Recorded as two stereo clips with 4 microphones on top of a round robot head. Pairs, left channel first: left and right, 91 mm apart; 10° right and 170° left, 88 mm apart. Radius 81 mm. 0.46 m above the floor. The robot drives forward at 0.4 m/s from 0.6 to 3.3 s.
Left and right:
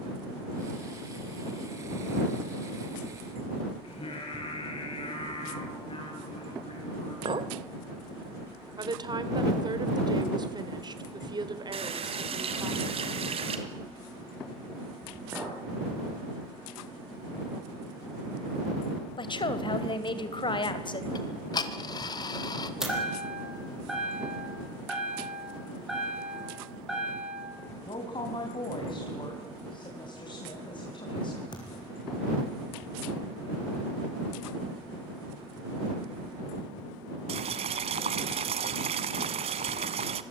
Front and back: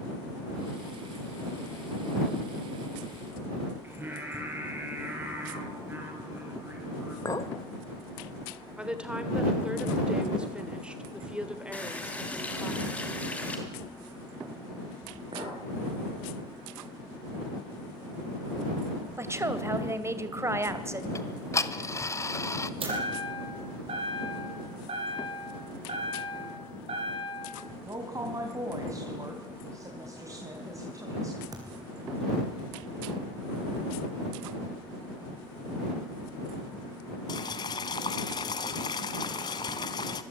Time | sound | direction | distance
3.8 | singing | 105° left | 8 m
7.2 | a clink | 60° right | 1.3 m
8.8 | a woman speaking | 115° right | 2.5 m
11.7 | a running tap | 85° right | 2.5 m
15.3 | a clink | 155° right | 7 m
19.2 | a woman speaking | 115° left | 2.5 m
21.1 | ticking | 45° left | 1.3 m
22.8 | a chime | 175° right | 6.5 m
27.9 | a woman speaking | 120° left | 3.5 m
31.5 | a thud | 125° left | 4.5 m
37.3 | boiling | 60° right | 0.9 m